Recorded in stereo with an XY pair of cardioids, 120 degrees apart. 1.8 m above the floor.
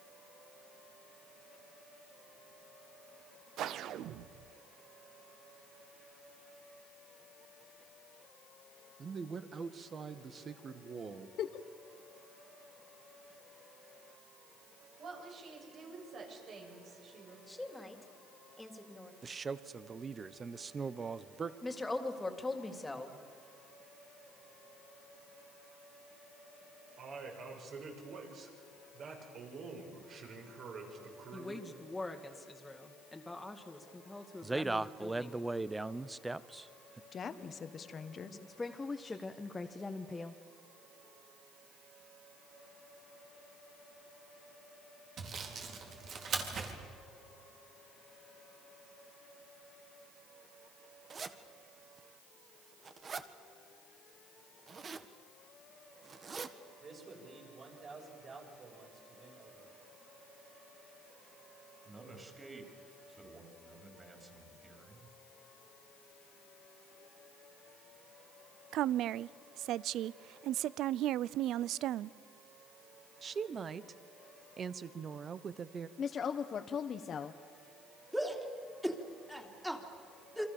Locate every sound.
3.6 s a whoosh: 65° right, 0.9 m
9.0 s a man speaking: 40° right, 1.8 m
11.4 s a giggle: 60° left, 1.3 m
15.0 s a woman speaking: 55° right, 7 m
17.5 s a woman speaking: 5° left, 3 m
19.2 s a man speaking: 30° right, 1.1 m
21.6 s a woman speaking: 15° left, 3 m
27.0 s a man speaking: 55° right, 7 m
31.3 s a woman speaking: 10° left, 2.5 m
34.4 s a man speaking: 15° right, 0.8 m
37.1 s a woman speaking: 35° left, 1.6 m
38.5 s a woman speaking: 15° left, 1.2 m
45.2 s sawing: 50° right, 4 m
51.1 s a zipper: 35° right, 1.5 m
56.8 s a man speaking: 35° right, 7 m
61.9 s a man speaking: 25° right, 5.5 m
68.7 s a woman speaking: 70° right, 0.5 m
73.2 s a woman speaking: 40° right, 0.9 m
76.0 s a woman speaking: 45° left, 1.1 m
78.1 s a shout: 5° right, 3.5 m